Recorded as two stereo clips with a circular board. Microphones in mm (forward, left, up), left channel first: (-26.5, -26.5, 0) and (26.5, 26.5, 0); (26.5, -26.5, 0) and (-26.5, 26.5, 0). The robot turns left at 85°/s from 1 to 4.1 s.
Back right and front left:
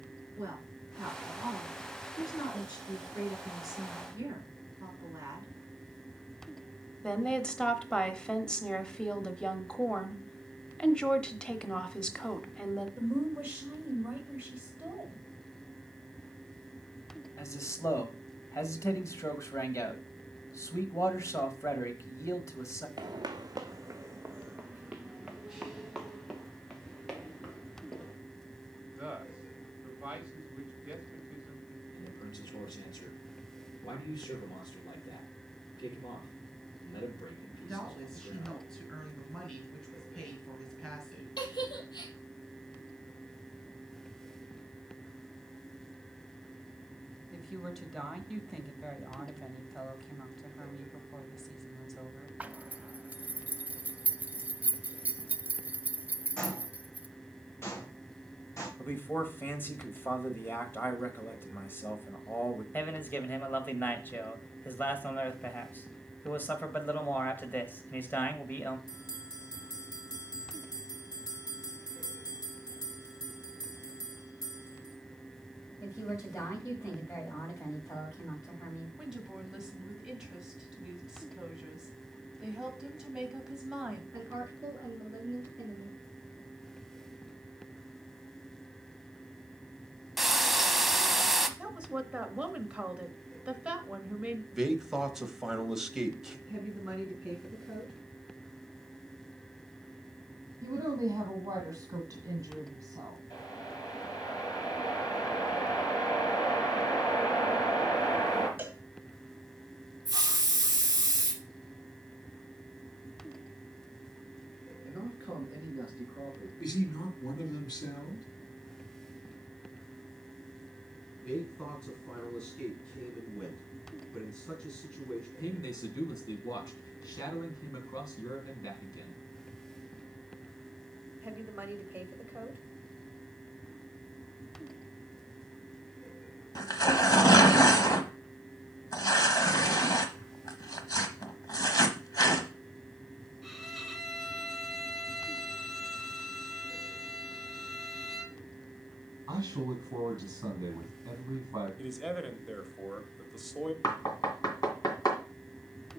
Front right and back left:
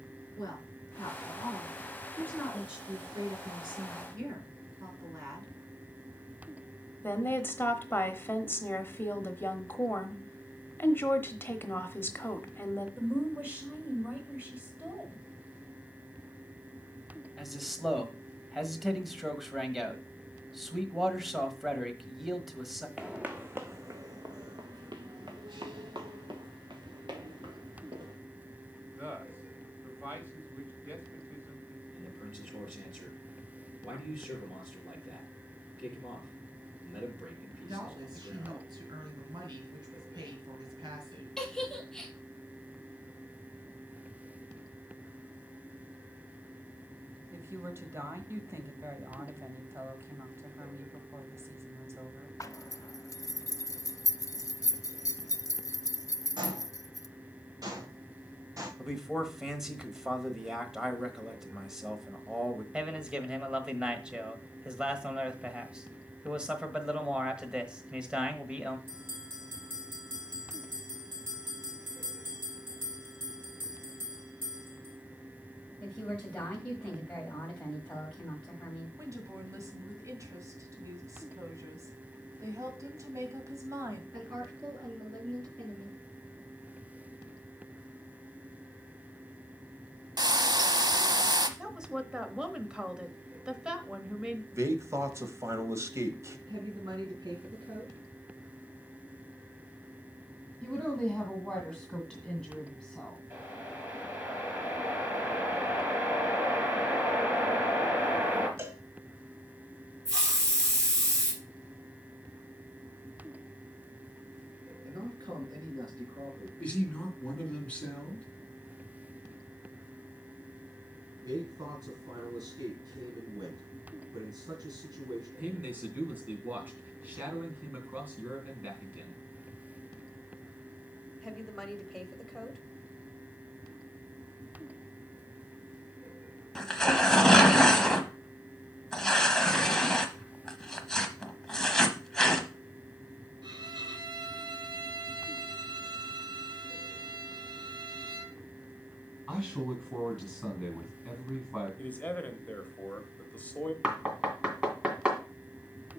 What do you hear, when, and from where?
0.4 s a woman speaking: 5° right, 3.5 m; by 5.5 s 95° left, 3.5 m
7.0 s a woman speaking: 65° right, 1.0 m
13.0 s a woman speaking: 90° left, 1.6 m
17.4 s a man speaking: 140° right, 1.3 m
23.0 s footsteps: 55° left, 0.9 m; by 28.2 s 145° left, 3 m
28.9 s a man speaking: 105° left, 1.7 m
31.9 s a man speaking: 165° right, 3.5 m
37.7 s a woman speaking: 140° left, 4 m
41.4 s a giggle: 130° right, 1.4 m
47.3 s a woman speaking: 135° left, 1.2 m
52.4 s a zipper: 20° right, 0.5 m
56.4 s footsteps: 145° left, 1.3 m; by 58.7 s straight behind, 2.5 m
58.8 s a man speaking: 150° right, 1.3 m
62.7 s a man speaking: 165° right, 1.2 m
68.9 s a bell: 165° right, 3.5 m
75.8 s a woman speaking: 120° right, 1.9 m
79.0 s a woman speaking: 120° left, 2 m
84.1 s a woman speaking: 100° left, 3.5 m
90.2 s frying: 130° left, 0.8 m
91.6 s a woman speaking: 75° left, 1.0 m
94.5 s a man speaking: 125° left, 1.1 m
96.5 s a woman speaking: 125° left, 3.5 m
100.6 s a woman speaking: 45° left, 1.7 m
103.3 s a whoosh: 165° right, 3.5 m
108.6 s a cowbell: 100° left, 1.4 m
110.0 s a hiss: 85° left, 3 m
114.8 s a man speaking: 115° left, 4.5 m
116.6 s a man speaking: 120° right, 2.5 m
121.2 s a man speaking: 145° left, 2.5 m
125.4 s a man speaking: 160° right, 3 m
131.2 s a woman speaking: 45° left, 1.3 m
136.6 s tearing paper: 125° right, 1.1 m
143.4 s a violin: 135° left, 1.3 m
149.3 s a man speaking: 60° left, 2 m
151.8 s a man speaking: 45° right, 1.0 m
153.8 s knocking: 150° right, 2 m